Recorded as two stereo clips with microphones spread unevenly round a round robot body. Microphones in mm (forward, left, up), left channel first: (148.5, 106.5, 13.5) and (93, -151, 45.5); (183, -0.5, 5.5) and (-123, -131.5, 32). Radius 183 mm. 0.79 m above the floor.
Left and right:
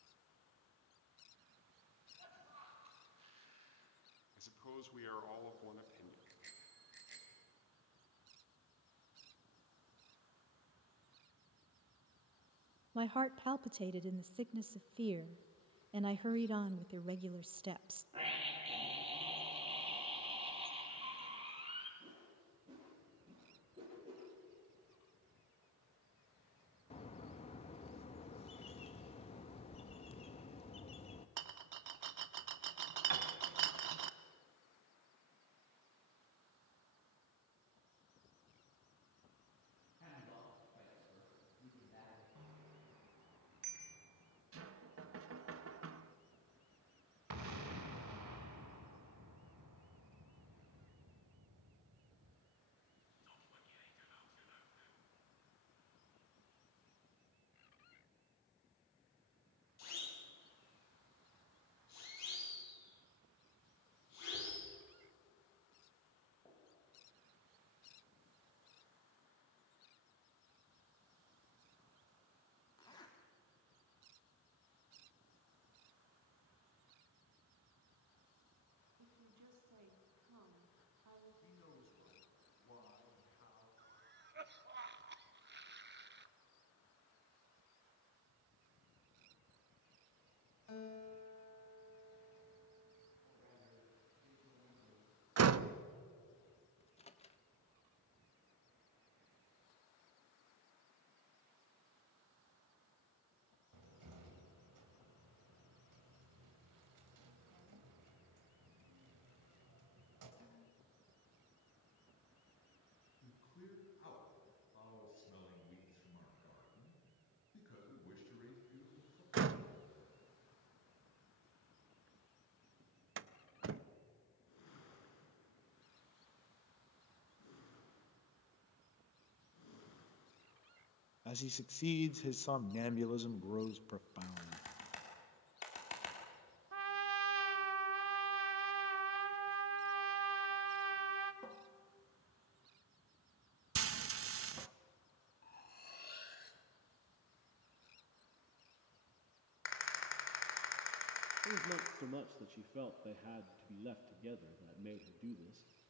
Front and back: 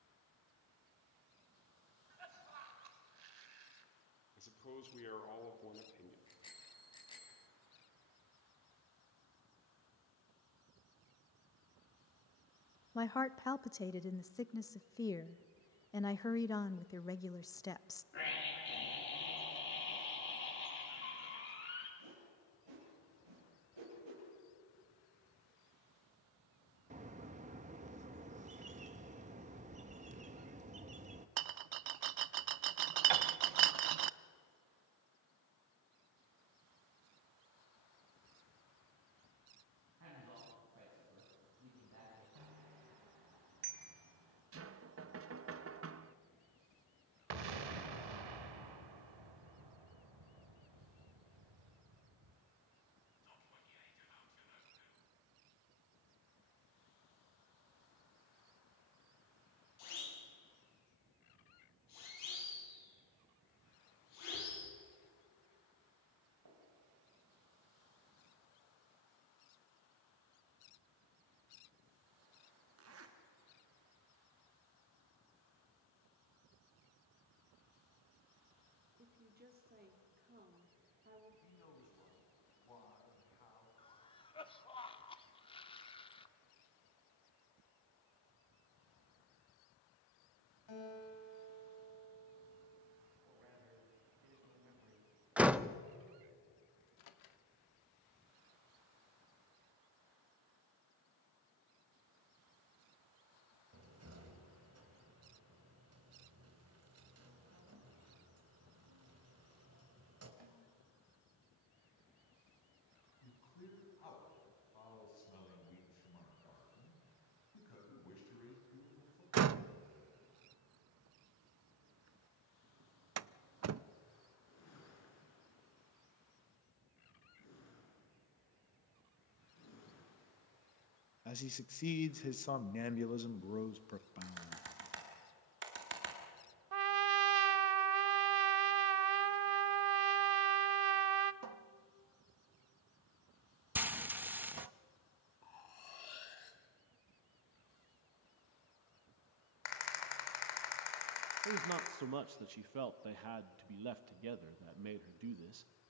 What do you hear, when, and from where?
2.1 s a cough: 175° right, 3 m
4.4 s a man speaking: 90° left, 1.7 m
6.3 s a bicycle bell: 55° right, 4 m
12.9 s a woman speaking: 35° right, 0.6 m
18.1 s a scream: 35° right, 9 m
22.0 s a whoosh: straight behind, 9 m
26.9 s a bird: 135° left, 0.7 m
31.4 s a rattle: 130° right, 0.7 m
33.1 s a piano: 150° right, 1.5 m
40.0 s a man speaking: 145° left, 7 m
42.4 s a bicycle bell: 145° right, 4 m
44.5 s knocking: 120° right, 0.9 m
47.3 s an explosion: 150° right, 2 m
53.2 s whispering: 50° left, 3 m
59.8 s a siren: 65° left, 9 m; by 64.7 s 70° left, 11.5 m
66.5 s a gunshot: 160° left, 4 m
72.8 s a zipper: 150° left, 2.0 m
79.0 s a woman speaking: 95° right, 2.5 m
81.4 s a man speaking: 40° left, 8 m
83.8 s a cough: 50° right, 1.9 m
90.7 s a guitar: 65° left, 6 m
93.2 s a man speaking: 145° right, 8.5 m
95.4 s a door slam: 70° right, 0.8 m
96.8 s a microwave: 15° left, 1.8 m
103.7 s a cupboard door: 110° right, 3.5 m
110.4 s a snare drum: 170° right, 4.5 m
113.2 s a man speaking: 35° left, 6.5 m
119.3 s a door slam: 130° right, 0.5 m
124.5 s a whoosh: 75° left, 3.5 m
131.2 s a man speaking: 55° left, 0.6 m
134.2 s typing on a keyboard: 140° left, 2.5 m
136.7 s a trumpet: 150° right, 0.9 m
141.4 s a cupboard door: 170° left, 0.5 m
143.8 s frying: 70° right, 0.7 m
145.4 s cutlery clinking: 25° left, 3 m
149.7 s a rattle: 40° left, 3 m
151.4 s a man speaking: 170° right, 0.6 m